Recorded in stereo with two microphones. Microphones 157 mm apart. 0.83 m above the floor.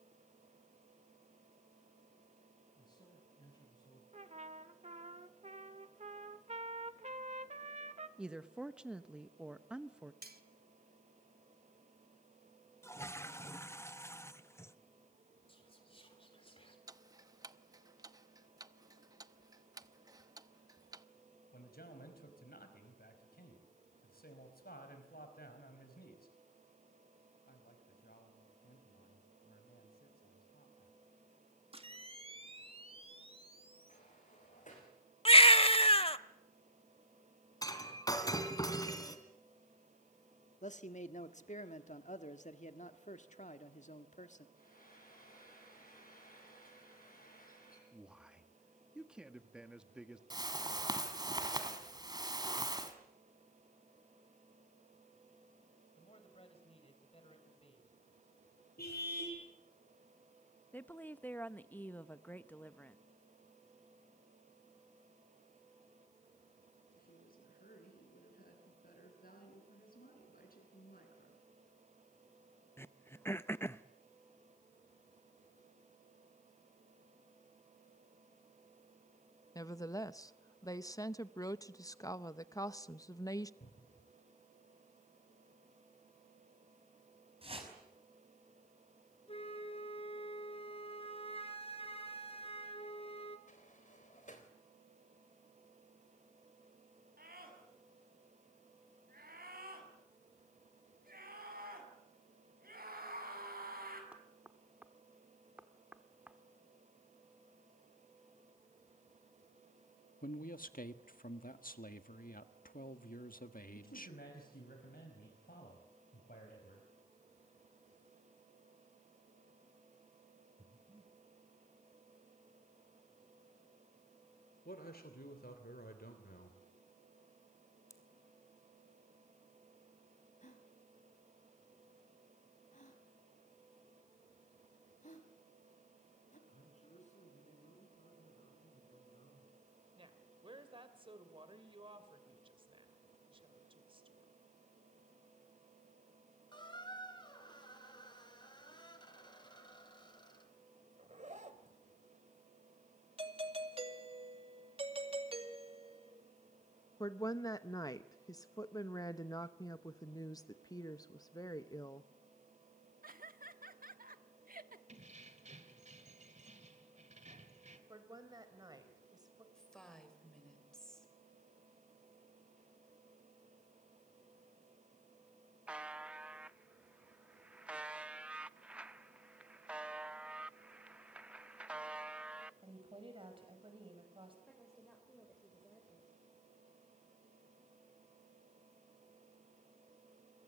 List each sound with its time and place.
2.8 s a man speaking: 30° left (ahead or behind), 6 m
4.1 s a trumpet: 45° right (ahead or behind), 1.0 m
8.2 s a woman speaking: 5° right (ahead or behind), 1.1 m
10.2 s cutlery clinking: 85° right, 1.9 m
12.8 s a toilet flushing: 15° left (ahead or behind), 0.7 m
15.5 s whispering: 35° left (ahead or behind), 3 m
16.9 s ticking: 25° right (ahead or behind), 0.8 m
21.5 s a man speaking: 80° left, 5.5 m
27.4 s a man speaking: 80° left, 5 m
31.7 s a camera shutter: 40° right (ahead or behind), 1.8 m
33.9 s a sliding door: 55° left (ahead or behind), 10 m
35.2 s a baby crying: 35° left (ahead or behind), 0.9 m
37.6 s breaking glass: 25° left (ahead or behind), 3 m
40.6 s a man speaking: 50° left (ahead or behind), 1.6 m
44.6 s frying: 65° left (ahead or behind), 7.5 m
47.9 s a man speaking: 5° right (ahead or behind), 1.7 m
50.3 s a whoosh: 25° right (ahead or behind), 3 m
56.0 s a man speaking: 40° left (ahead or behind), 4.5 m
58.8 s a car horn: 85° left, 9 m
60.7 s a woman speaking: 10° left (ahead or behind), 0.8 m
67.0 s a woman speaking: 70° left (ahead or behind), 8 m
72.8 s throat clearing: 15° left (ahead or behind), 0.7 m
79.5 s a woman speaking: 20° left (ahead or behind), 0.8 m
83.6 s a cupboard door: 80° left, 2.5 m
87.4 s a whoosh: 35° right (ahead or behind), 5.5 m
89.3 s a flute: 40° left (ahead or behind), 2.5 m
93.5 s a sliding door: 55° left (ahead or behind), 3.5 m
97.2 s a scream: 75° right (ahead or behind), 8 m
104.1 s knocking: 10° right (ahead or behind), 1.2 m
110.2 s a man speaking: 65° left (ahead or behind), 1.5 m
113.7 s a man speaking: 80° left, 4 m
120.6 s breathing: 35° right (ahead or behind), 3.5 m
124.7 s a man speaking: 80° left, 3 m
127.9 s a pop: 20° left (ahead or behind), 2.5 m
130.4 s a gasp: 55° left (ahead or behind), 2.5 m
136.5 s a man speaking: 50° left (ahead or behind), 8.5 m
140.0 s a woman speaking: 35° right (ahead or behind), 2.5 m
146.5 s a squeak: 30° left (ahead or behind), 3.5 m
151.0 s a zipper: 50° right (ahead or behind), 1.9 m
153.2 s a doorbell: 40° right (ahead or behind), 2.5 m
157.0 s a woman speaking: 25° left (ahead or behind), 0.9 m
163.0 s laughter: 65° right (ahead or behind), 1.5 m
164.9 s keys jangling: 50° right (ahead or behind), 2.5 m
167.9 s a woman speaking: 25° right (ahead or behind), 4 m
169.6 s a woman speaking: 5° left (ahead or behind), 4 m
175.7 s a buzzer: 10° right (ahead or behind), 0.5 m
182.6 s a woman speaking: 35° right (ahead or behind), 5.5 m
184.5 s a woman speaking: centre (ahead or behind), 3.5 m